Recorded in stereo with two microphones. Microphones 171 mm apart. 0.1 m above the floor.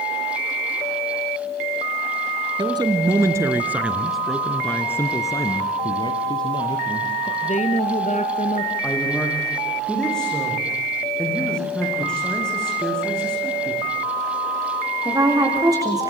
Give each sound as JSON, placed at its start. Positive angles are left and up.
{"t": 2.6, "sound": "a man speaking", "side_deg": -25, "distance_m": 1.9}
{"t": 7.4, "sound": "a woman speaking", "side_deg": 45, "distance_m": 2.0}
{"t": 8.8, "sound": "a man speaking", "side_deg": 5, "distance_m": 7.0}
{"t": 15.1, "sound": "a woman speaking", "side_deg": -20, "distance_m": 6.5}